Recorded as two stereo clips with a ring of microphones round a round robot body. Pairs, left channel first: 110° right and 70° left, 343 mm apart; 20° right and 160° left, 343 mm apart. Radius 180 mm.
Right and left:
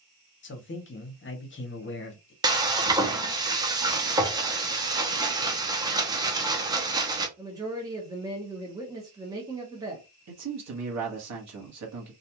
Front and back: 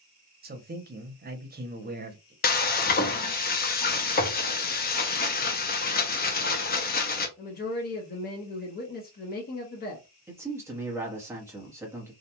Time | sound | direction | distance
0.4 | a man speaking | 150° right | 0.8 m
2.4 | frying | straight ahead | 0.6 m
7.4 | a woman speaking | straight ahead | 0.8 m
10.3 | a man speaking | 80° left | 1.2 m